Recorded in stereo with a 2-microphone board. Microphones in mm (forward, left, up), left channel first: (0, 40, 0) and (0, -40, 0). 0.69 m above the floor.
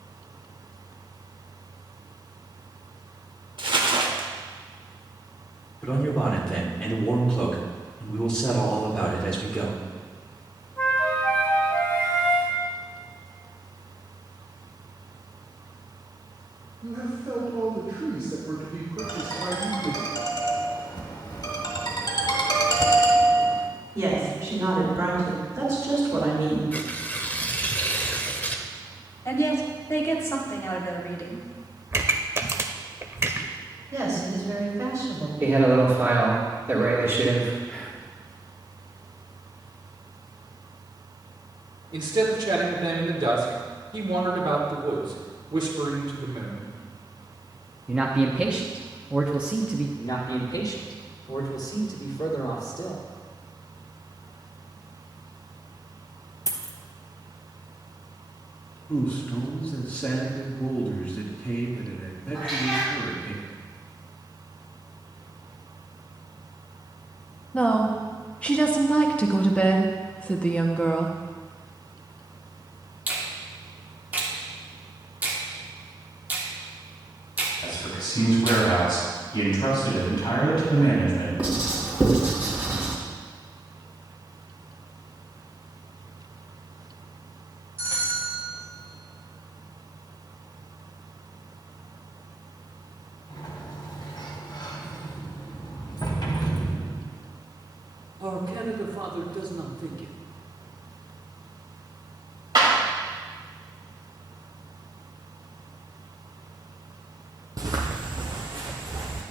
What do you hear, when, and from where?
3.6 s crumpling: 80° right, 0.8 m
5.8 s a man speaking: 10° left (ahead or behind), 2.5 m
10.8 s a flute: 20° left (ahead or behind), 1.6 m
16.8 s a man speaking: 40° right (ahead or behind), 2 m
19.0 s a ringtone: 60° left (ahead or behind), 1.5 m
23.9 s a woman speaking: 40° right (ahead or behind), 2.5 m
26.7 s tearing paper: 20° left (ahead or behind), 0.7 m
29.2 s a woman speaking: 35° left (ahead or behind), 1.4 m
31.9 s a pop: 35° right (ahead or behind), 0.6 m
33.9 s a woman speaking: 45° right (ahead or behind), 3 m
35.4 s a man speaking: 25° right (ahead or behind), 2 m
37.7 s whispering: 15° left (ahead or behind), 1.3 m
41.9 s a man speaking: 65° right (ahead or behind), 1.7 m
47.9 s a man speaking: 10° right (ahead or behind), 0.7 m
50.0 s a man speaking: 60° left (ahead or behind), 2.5 m
56.5 s a dropped coin: 40° left (ahead or behind), 0.8 m
58.9 s a man speaking: 15° left (ahead or behind), 1.8 m
62.3 s a cat meowing: centre (ahead or behind), 4 m
67.5 s a woman speaking: 15° left (ahead or behind), 0.8 m
73.1 s a finger snap: 20° right (ahead or behind), 1.3 m
77.6 s a man speaking: 65° left (ahead or behind), 3.5 m
81.4 s writing: 20° right (ahead or behind), 2 m
87.8 s a bell: 30° right (ahead or behind), 3 m
93.3 s a sliding door: 65° left (ahead or behind), 1.3 m
98.2 s a man speaking: 65° right (ahead or behind), 1.6 m
102.5 s a clap: 65° right (ahead or behind), 2.5 m
107.6 s footsteps: 50° right (ahead or behind), 1.0 m; by 109.2 s 75° right (ahead or behind), 3.5 m